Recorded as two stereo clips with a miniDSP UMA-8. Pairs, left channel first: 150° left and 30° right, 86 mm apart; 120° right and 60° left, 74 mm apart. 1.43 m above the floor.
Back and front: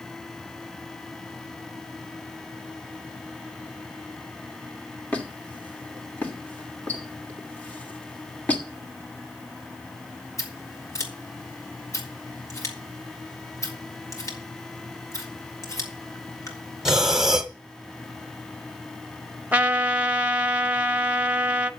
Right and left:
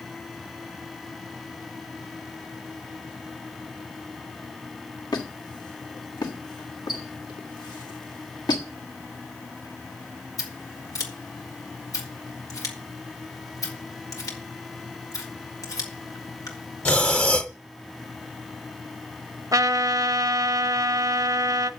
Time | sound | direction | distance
5.1 | a squeak | 140° right | 2.5 m
10.4 | scissors | 160° right | 3.5 m
16.9 | breathing | 110° right | 1.3 m
19.5 | a trumpet | 40° left | 0.9 m